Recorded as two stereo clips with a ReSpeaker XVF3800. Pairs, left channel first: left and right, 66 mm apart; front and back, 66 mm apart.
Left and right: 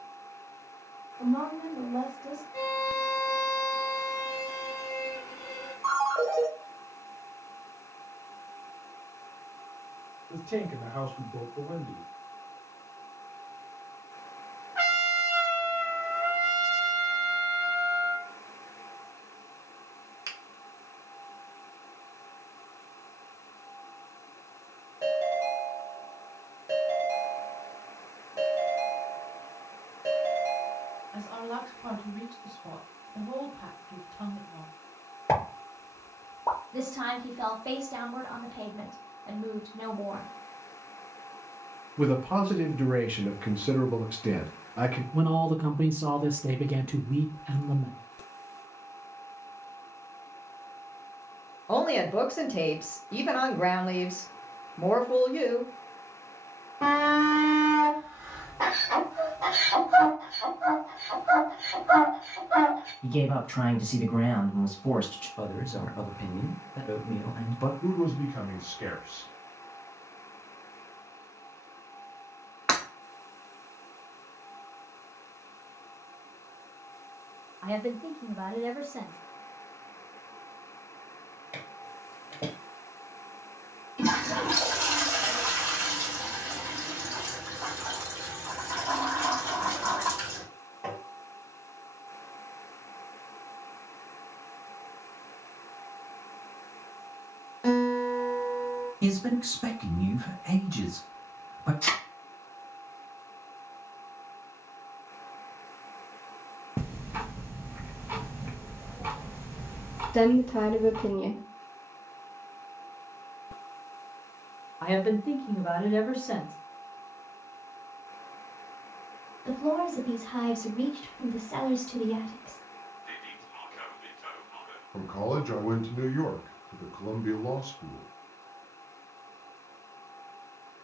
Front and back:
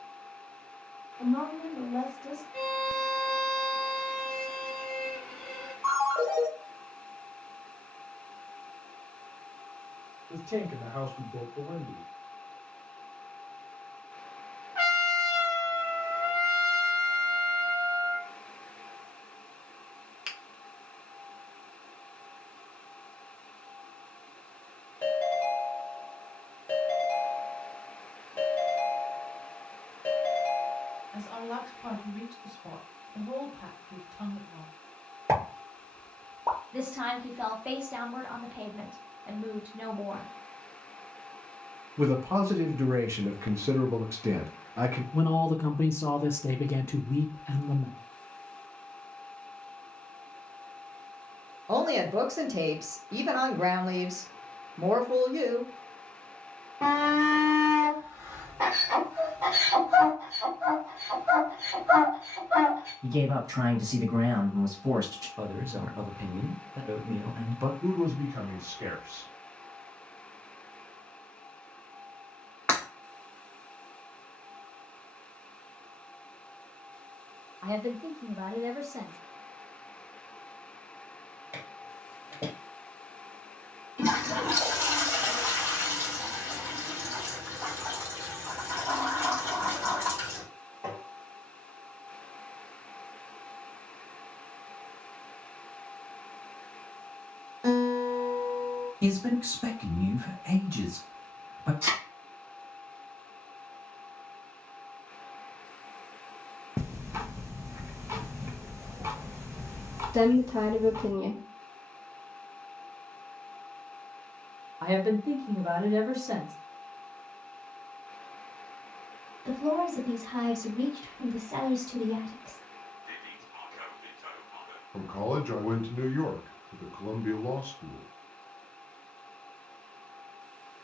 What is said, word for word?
Among the mollusks, the tank in the house we built for Wendy. As our lark party reached the spot, the whole pack gave tongue at once. This time he fell face downward on the pavement and moved no more. With a positive duration of considerable extent, I could... When all the company saw this, they began to weep and lament. Only at books and tapes, even on ground leaves. More fool you. He gave up trying to see the ground and was forced to others are of opinion that oatmeal and but food was becoming scarce. I have been thinking about it ever since. He's been expecting you for ages, but... Stem the tide of opinion. I have been thinking about it ever since. The floors of these hives reached from the cellars to the attics. From college, I went to New York, to the Columbia Law School.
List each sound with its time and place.
1.2 s a woman speaking: 80° right, 1.0 m
2.5 s a violin: 85° left, 0.7 m
5.8 s a ringtone: 110° right, 1.5 m
10.3 s a man speaking: 135° right, 1.3 m
14.8 s a trumpet: 130° right, 1.9 m
20.3 s a finger snap: 100° right, 0.6 m
25.0 s a ringtone: 55° right, 1.0 m
31.1 s a woman speaking: 95° right, 1.2 m
35.3 s a pop: 140° left, 0.6 m
36.7 s a woman speaking: 110° right, 1.0 m
42.0 s a man speaking: 145° right, 0.6 m
45.1 s a man speaking: 40° right, 0.5 m
51.7 s a woman speaking: 155° left, 0.6 m
56.8 s a shout: 135° right, 1.4 m
63.0 s a man speaking: 165° left, 1.4 m
65.4 s a man speaking: 130° left, 0.7 m
67.8 s a man speaking: 140° right, 1.5 m
72.7 s breaking glass: 20° left, 1.2 m
77.6 s a woman speaking: 140° right, 0.6 m
81.5 s footsteps: 135° right, 2.0 m
84.0 s a toilet flushing: 135° right, 1.6 m
90.8 s tapping: 160° right, 1.7 m
97.6 s a guitar: 165° left, 0.8 m
99.0 s a man speaking: 130° right, 1.7 m
101.8 s a thud: 145° left, 1.2 m
106.8 s ticking: 135° right, 0.5 m
110.1 s a woman speaking: 155° left, 1.1 m
114.8 s a woman speaking: 155° left, 0.6 m
119.5 s a woman speaking: 160° left, 1.3 m
123.0 s whispering: 165° left, 0.8 m
124.9 s a man speaking: 60° left, 0.8 m